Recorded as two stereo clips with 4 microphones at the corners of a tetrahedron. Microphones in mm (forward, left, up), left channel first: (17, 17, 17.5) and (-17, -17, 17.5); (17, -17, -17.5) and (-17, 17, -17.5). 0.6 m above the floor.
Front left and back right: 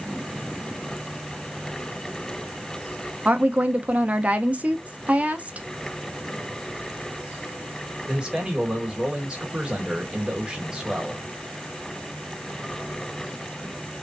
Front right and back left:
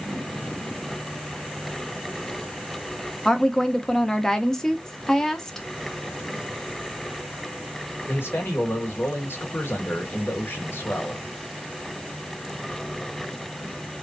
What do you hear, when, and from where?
3.2 s a woman speaking: 115° right, 0.6 m
8.1 s a man speaking: 65° right, 1.3 m